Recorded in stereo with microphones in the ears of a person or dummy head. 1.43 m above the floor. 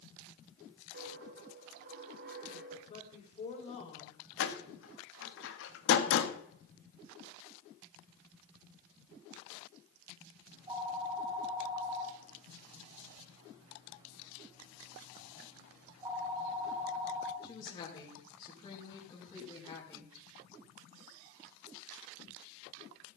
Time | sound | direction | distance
0.9 | a dropped coin | 55° right (ahead or behind) | 1.9 m
2.9 | a woman speaking | 40° left (ahead or behind) | 4.5 m
4.4 | a door slam | 70° left (ahead or behind) | 1.5 m
10.5 | a phone ringing | 25° right (ahead or behind) | 5.5 m
17.4 | a woman speaking | 25° left (ahead or behind) | 3 m